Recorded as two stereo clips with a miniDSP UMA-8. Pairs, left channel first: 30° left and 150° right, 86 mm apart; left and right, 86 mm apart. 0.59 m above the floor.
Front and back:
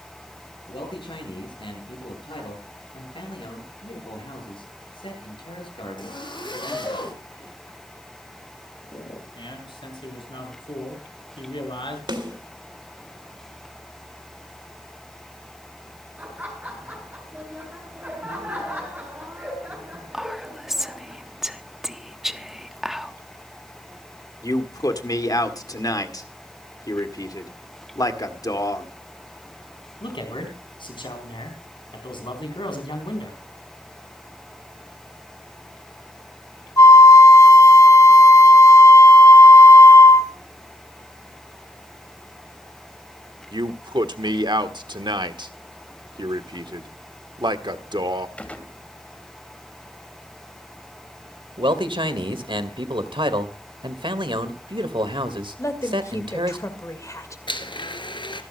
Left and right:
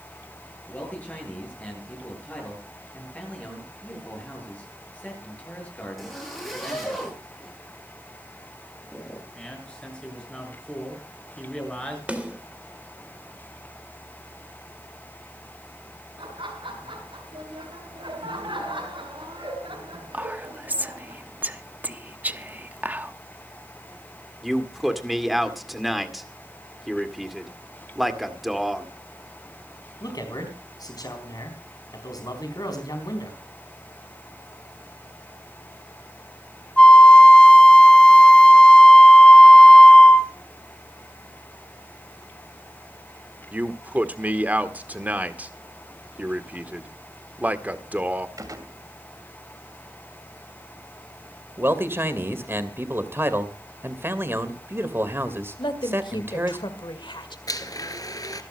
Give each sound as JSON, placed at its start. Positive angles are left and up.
{"t": 0.7, "sound": "a man speaking", "azimuth_deg": 15, "distance_m": 9.0}
{"t": 6.0, "sound": "a zipper", "azimuth_deg": 5, "distance_m": 9.0}
{"t": 9.3, "sound": "a man speaking", "azimuth_deg": 10, "distance_m": 7.5}
{"t": 12.1, "sound": "a snare drum", "azimuth_deg": -165, "distance_m": 2.5}
{"t": 16.2, "sound": "laughter", "azimuth_deg": -80, "distance_m": 6.5}
{"t": 20.1, "sound": "whispering", "azimuth_deg": -70, "distance_m": 1.0}
{"t": 24.4, "sound": "a man speaking", "azimuth_deg": 0, "distance_m": 1.9}
{"t": 30.0, "sound": "a man speaking", "azimuth_deg": 50, "distance_m": 4.0}
{"t": 36.8, "sound": "a flute", "azimuth_deg": 15, "distance_m": 1.5}
{"t": 43.5, "sound": "a man speaking", "azimuth_deg": -160, "distance_m": 1.3}
{"t": 48.4, "sound": "a gunshot", "azimuth_deg": -45, "distance_m": 2.5}
{"t": 51.6, "sound": "a man speaking", "azimuth_deg": -150, "distance_m": 2.0}
{"t": 55.6, "sound": "a woman speaking", "azimuth_deg": 80, "distance_m": 1.9}
{"t": 57.5, "sound": "a blender", "azimuth_deg": 45, "distance_m": 1.6}